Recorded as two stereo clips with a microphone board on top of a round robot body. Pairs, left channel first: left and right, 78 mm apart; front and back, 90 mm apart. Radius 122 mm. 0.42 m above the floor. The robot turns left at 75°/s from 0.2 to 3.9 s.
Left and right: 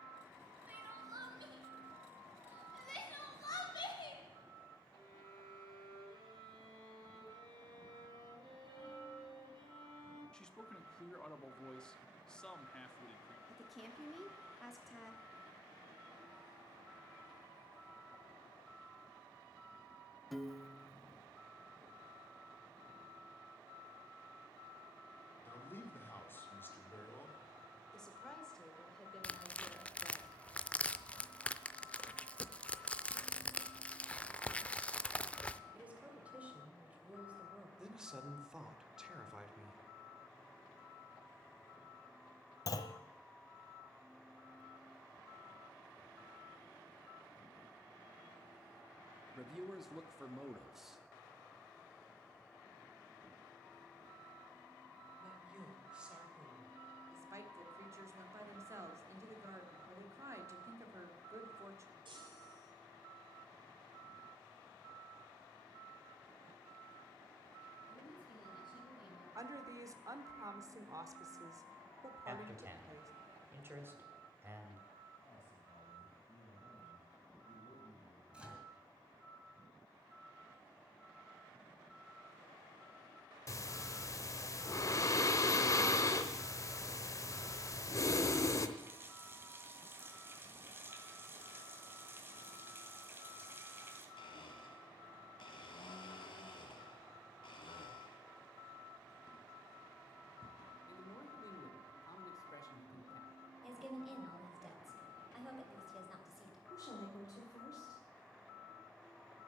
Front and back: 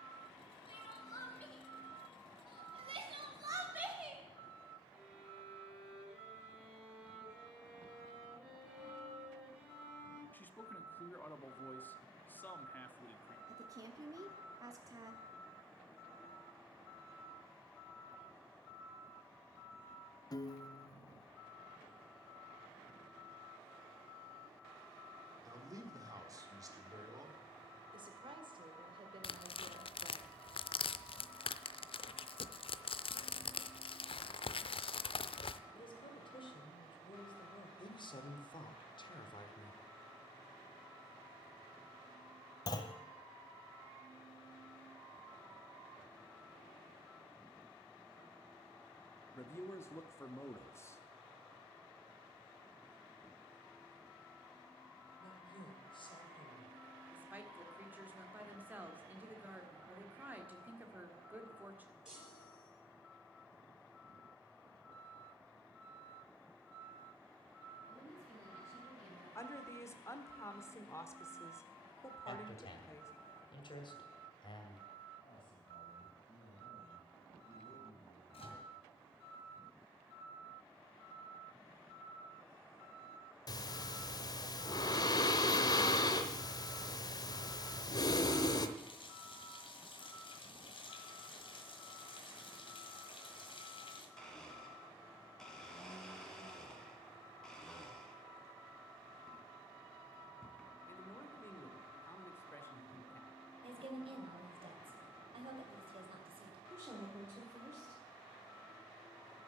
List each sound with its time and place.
0.7 s crying: 20° right, 2 m; by 4.2 s 100° left, 2 m
4.9 s a violin: 100° right, 5.5 m
10.3 s a man speaking: 25° left, 1.0 m
13.5 s a woman speaking: straight behind, 1.1 m
20.3 s a piano: straight ahead, 0.7 m
25.4 s a man speaking: 145° left, 2 m
27.9 s a woman speaking: 170° left, 2.0 m
29.2 s tearing paper: 15° left, 0.5 m
35.8 s a woman speaking: 20° right, 3 m
37.8 s a man speaking: 10° right, 1.5 m
42.7 s a clunk: 45° left, 0.7 m
49.3 s a man speaking: 10° right, 0.8 m
55.2 s a woman speaking: 15° right, 2.5 m
57.1 s a woman speaking: 120° right, 1.8 m
62.0 s a chime: 100° right, 6 m
67.9 s a woman speaking: 100° left, 4 m
69.3 s a woman speaking: 55° right, 1.4 m
72.3 s a man speaking: 30° right, 2.5 m
75.2 s a man speaking: 15° left, 4 m
78.3 s a microwave: 10° right, 3.5 m
83.5 s breathing: 45° left, 1.0 m
88.8 s a running tap: 30° right, 1.9 m
94.2 s a blender: 85° left, 1.9 m
100.9 s a man speaking: 60° left, 2.0 m
103.6 s a woman speaking: 175° right, 2.5 m
106.7 s a woman speaking: 120° left, 2 m